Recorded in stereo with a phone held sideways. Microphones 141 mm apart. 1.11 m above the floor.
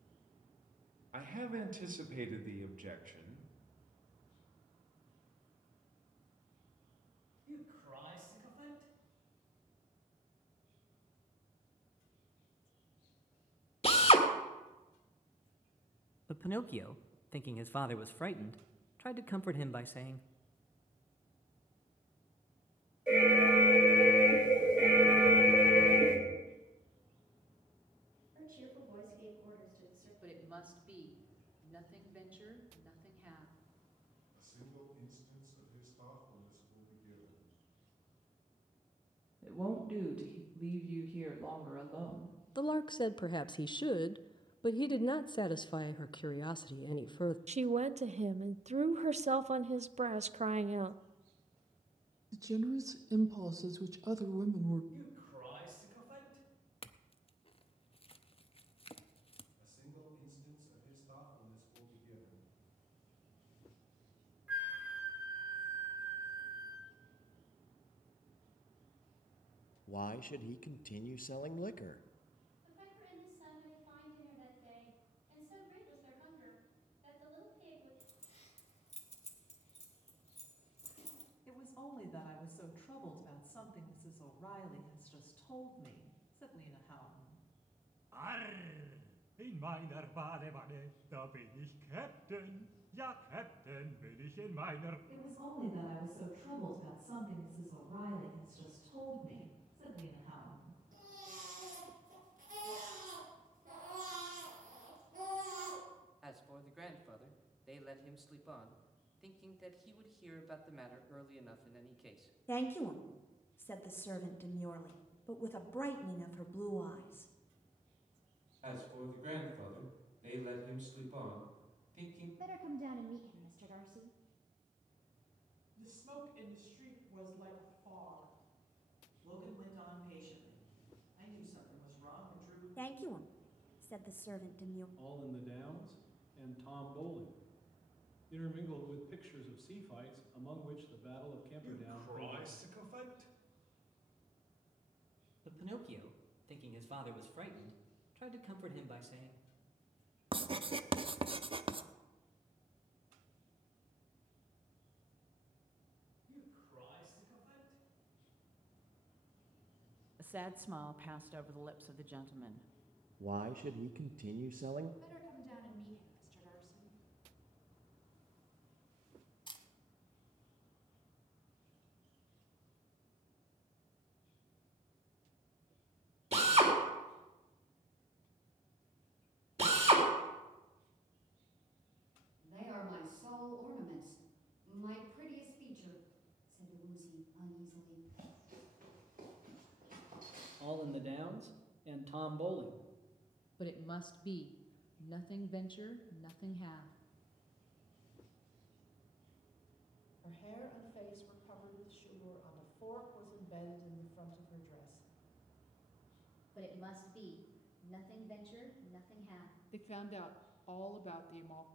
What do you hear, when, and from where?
1.1 s a man speaking: 70° right (ahead or behind), 1.7 m
7.5 s a man speaking: 80° right, 6.5 m
13.8 s a drill: 45° left (ahead or behind), 1.4 m
16.3 s a man speaking: 15° left (ahead or behind), 0.6 m
23.1 s an alarm: 5° right (ahead or behind), 3.5 m
28.4 s a woman speaking: 80° right, 9 m
30.2 s a woman speaking: 10° right (ahead or behind), 3 m
34.3 s a man speaking: 75° right (ahead or behind), 7 m
39.4 s a woman speaking: 10° right (ahead or behind), 1.7 m
42.5 s a woman speaking: 35° left (ahead or behind), 0.6 m
47.5 s a woman speaking: 55° right (ahead or behind), 0.5 m
52.3 s a woman speaking: 25° right (ahead or behind), 1.0 m
54.9 s a man speaking: 85° right, 5.5 m
56.8 s a clink: 40° left (ahead or behind), 0.6 m
59.6 s a man speaking: 75° right (ahead or behind), 5.5 m
64.5 s a flute: 5° right (ahead or behind), 1.9 m
69.9 s a man speaking: 75° left (ahead or behind), 0.7 m
72.6 s a woman speaking: 55° right (ahead or behind), 8.5 m
78.0 s keys jangling: 50° left (ahead or behind), 2 m
81.5 s a woman speaking: 10° left (ahead or behind), 2.5 m
88.1 s singing: 20° right (ahead or behind), 0.9 m
95.1 s a woman speaking: 60° right (ahead or behind), 10 m
100.9 s a baby crying: 75° right (ahead or behind), 7 m
106.2 s a man speaking: centre (ahead or behind), 2 m
112.5 s a woman speaking: 15° left (ahead or behind), 2 m
118.6 s a man speaking: 60° right (ahead or behind), 6 m
122.4 s a woman speaking: 70° right (ahead or behind), 1.3 m
125.8 s a woman speaking: 70° right (ahead or behind), 6.5 m
129.2 s a man speaking: 85° right, 9.5 m
132.8 s a woman speaking: 15° left (ahead or behind), 1.0 m
135.0 s a man speaking: centre (ahead or behind), 2.5 m
141.6 s a man speaking: 85° right, 3 m
145.4 s a man speaking: 50° right (ahead or behind), 2.5 m
150.3 s writing: 40° right (ahead or behind), 0.7 m
156.3 s a man speaking: 75° right (ahead or behind), 9.5 m
160.2 s a woman speaking: 10° right (ahead or behind), 1.0 m
163.2 s a man speaking: 75° right (ahead or behind), 0.7 m
165.0 s a woman speaking: centre (ahead or behind), 4.5 m
169.5 s a camera shutter: 35° left (ahead or behind), 1.1 m
176.3 s a drill: 50° right (ahead or behind), 3.5 m
182.4 s a woman speaking: 65° right (ahead or behind), 7 m
188.1 s running footsteps: 80° right, 8 m; by 191.0 s 70° right (ahead or behind), 10.5 m
190.6 s a man speaking: 50° right (ahead or behind), 1.9 m
193.6 s a woman speaking: 35° left (ahead or behind), 0.9 m
200.2 s a woman speaking: 45° left (ahead or behind), 3.5 m
206.6 s a woman speaking: 5° left (ahead or behind), 3 m
209.7 s a woman speaking: 50° left (ahead or behind), 1.4 m